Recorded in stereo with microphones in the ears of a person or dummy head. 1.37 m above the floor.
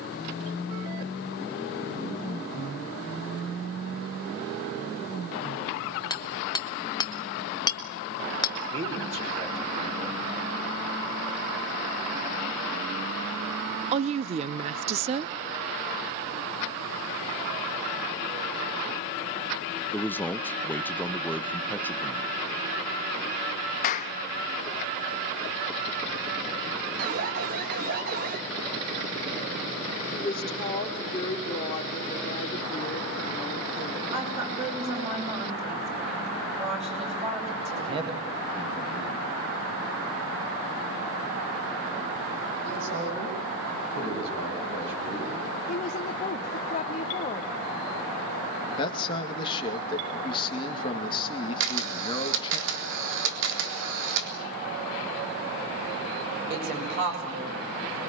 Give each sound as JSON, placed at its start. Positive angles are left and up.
{"t": 6.1, "sound": "hammering", "side_deg": 25, "distance_m": 1.1}
{"t": 8.7, "sound": "a man speaking", "side_deg": -30, "distance_m": 4.5}
{"t": 13.9, "sound": "a woman speaking", "side_deg": -35, "distance_m": 0.5}
{"t": 19.9, "sound": "a man speaking", "side_deg": 10, "distance_m": 0.5}
{"t": 23.8, "sound": "a clap", "side_deg": 50, "distance_m": 1.0}
{"t": 27.0, "sound": "an alarm", "side_deg": -55, "distance_m": 3.0}
{"t": 30.1, "sound": "a woman speaking", "side_deg": 30, "distance_m": 3.5}
{"t": 34.1, "sound": "a woman speaking", "side_deg": -30, "distance_m": 9.0}
{"t": 37.7, "sound": "a man speaking", "side_deg": -35, "distance_m": 5.5}
{"t": 42.6, "sound": "a man speaking", "side_deg": -75, "distance_m": 8.5}
{"t": 45.7, "sound": "a woman speaking", "side_deg": 40, "distance_m": 0.8}
{"t": 48.8, "sound": "a man speaking", "side_deg": 25, "distance_m": 2.5}
{"t": 51.6, "sound": "a camera shutter", "side_deg": -65, "distance_m": 3.5}
{"t": 56.5, "sound": "a woman speaking", "side_deg": -50, "distance_m": 7.5}